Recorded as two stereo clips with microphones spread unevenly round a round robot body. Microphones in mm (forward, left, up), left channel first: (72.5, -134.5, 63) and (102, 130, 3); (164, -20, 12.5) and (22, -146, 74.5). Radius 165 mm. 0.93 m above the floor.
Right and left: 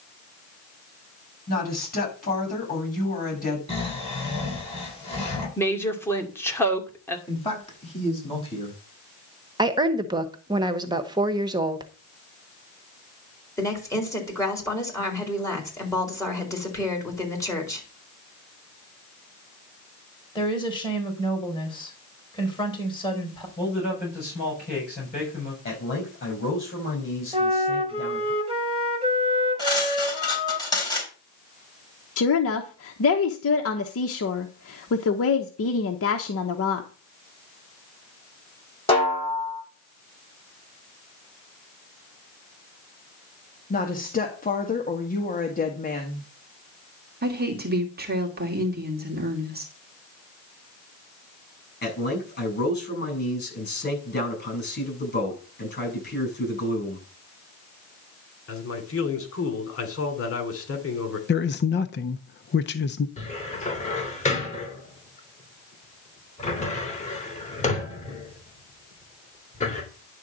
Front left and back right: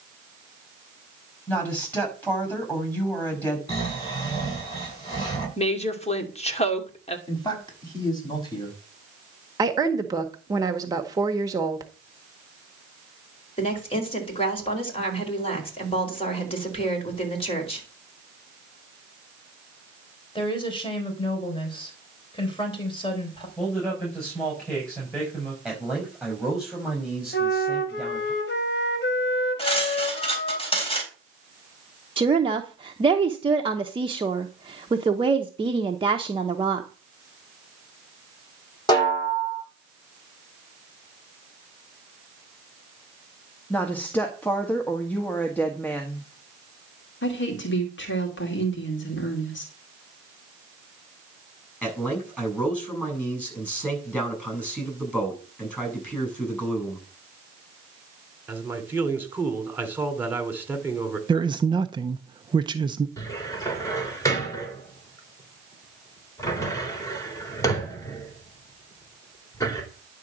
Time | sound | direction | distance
1.5 | a woman speaking | 40° right | 7.5 m
3.7 | snoring | 30° right | 7.5 m
5.6 | a woman speaking | 15° right | 2.5 m
7.3 | a man speaking | 25° right | 5.5 m
9.6 | a woman speaking | 135° left | 0.8 m
13.6 | a woman speaking | 15° right | 4.5 m
20.4 | a woman speaking | 25° right | 3.5 m
23.6 | a man speaking | 40° right | 6 m
25.6 | a man speaking | 50° right | 6 m
27.3 | a flute | 10° left | 2 m
29.6 | cutlery clinking | 20° right | 3.5 m
32.2 | a woman speaking | 65° right | 1.1 m
38.9 | a snare drum | 30° right | 8 m
43.7 | a woman speaking | 30° right | 1.7 m
47.2 | a woman speaking | 30° left | 2.5 m
51.8 | a man speaking | 45° right | 8 m
58.5 | a man speaking | 55° right | 3 m
61.3 | a man speaking | 55° right | 0.6 m
63.2 | a cupboard door | 30° right | 3.5 m